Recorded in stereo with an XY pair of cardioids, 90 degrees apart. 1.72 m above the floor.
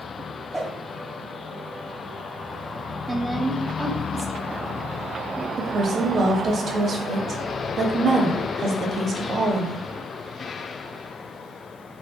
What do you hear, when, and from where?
0.5 s a whoosh: 5° right, 1.3 m
3.1 s a woman speaking: 10° right, 0.9 m
5.6 s a woman speaking: 50° right, 0.8 m